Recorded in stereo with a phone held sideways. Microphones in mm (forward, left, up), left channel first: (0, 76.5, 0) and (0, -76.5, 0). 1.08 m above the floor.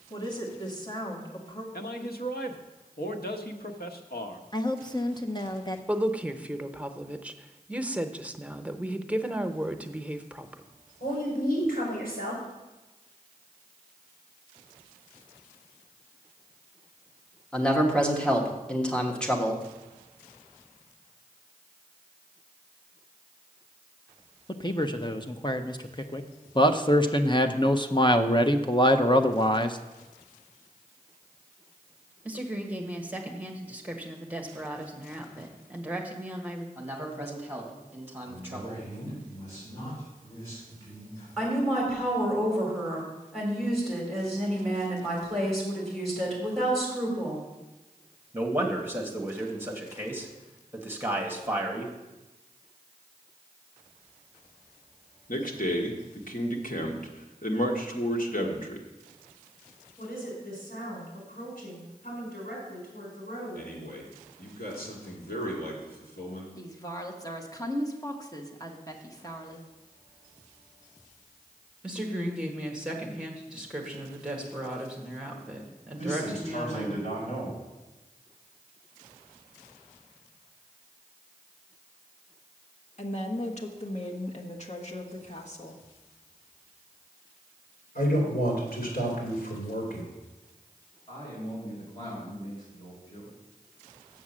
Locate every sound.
0.1 s a woman speaking: 25° left (ahead or behind), 2 m
1.7 s a man speaking: 85° left, 1.0 m
4.5 s a woman speaking: 30° left (ahead or behind), 0.5 m
5.9 s a woman speaking: 10° right (ahead or behind), 0.7 m
11.0 s a woman speaking: 70° left (ahead or behind), 5.5 m
17.5 s a man speaking: 5° left (ahead or behind), 1.3 m
24.5 s a man speaking: 30° left (ahead or behind), 0.6 m
26.6 s a man speaking: 30° left (ahead or behind), 0.6 m
32.2 s a woman speaking: 10° right (ahead or behind), 1.4 m
36.8 s a man speaking: 15° right (ahead or behind), 2 m
38.2 s a man speaking: 20° left (ahead or behind), 5.5 m
41.4 s a woman speaking: centre (ahead or behind), 3.5 m
48.3 s a man speaking: 15° right (ahead or behind), 1.7 m
55.3 s a man speaking: 60° left (ahead or behind), 1.3 m
60.0 s a woman speaking: 80° left, 4.5 m
63.5 s a man speaking: 85° left, 3 m
66.5 s a woman speaking: 25° left (ahead or behind), 1.3 m
71.8 s a woman speaking: 5° right (ahead or behind), 1.5 m
76.0 s a man speaking: 50° left (ahead or behind), 4.5 m
83.0 s a woman speaking: 45° left (ahead or behind), 1.4 m
88.0 s a man speaking: 75° left (ahead or behind), 3 m
91.1 s a man speaking: 30° left (ahead or behind), 5.5 m